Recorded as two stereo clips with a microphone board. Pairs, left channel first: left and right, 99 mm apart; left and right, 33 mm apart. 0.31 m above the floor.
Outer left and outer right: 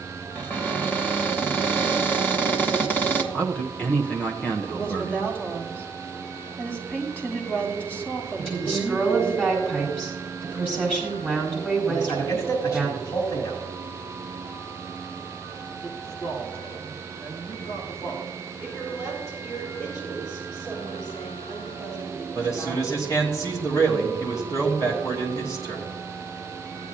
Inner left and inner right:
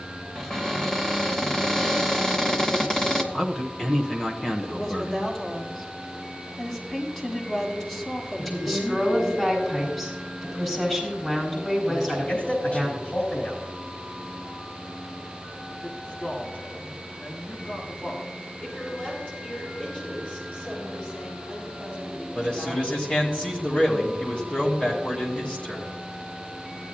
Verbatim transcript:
I will do anything I can to It help was Bernie. without arms, and his paint tinted rather to soften. To the skirl of the bagpipes, the procession wound away westward, down the pulpit. It's strong, and you've got the fog. If your left ear itches, someone is saying unpleasantly. But as soon as his hand seized the railing, he was thrown backward in his turn.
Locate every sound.
0.3 s a cupboard door: 20° left (ahead or behind), 1.3 m
3.3 s a man speaking: 15° left (ahead or behind), 1.0 m
4.7 s a woman speaking: 15° left (ahead or behind), 2.5 m
8.4 s a woman speaking: 15° left (ahead or behind), 4 m
11.9 s a man speaking: 55° left (ahead or behind), 3.5 m
15.8 s a man speaking: 60° left (ahead or behind), 3.5 m
18.6 s a woman speaking: 45° left (ahead or behind), 4.5 m
22.4 s a man speaking: 35° left (ahead or behind), 2.5 m